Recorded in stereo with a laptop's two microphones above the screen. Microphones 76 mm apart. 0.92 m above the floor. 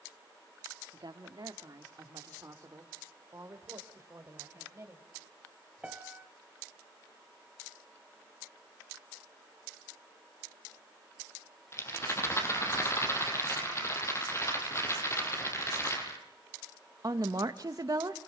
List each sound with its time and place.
0.9 s a woman speaking: 60° right (ahead or behind), 2.5 m; by 5.1 s 35° right (ahead or behind), 5.5 m
5.8 s a piano: 15° right (ahead or behind), 2.5 m
11.7 s a rattle: 35° left (ahead or behind), 6 m
17.0 s a woman speaking: 50° right (ahead or behind), 1.3 m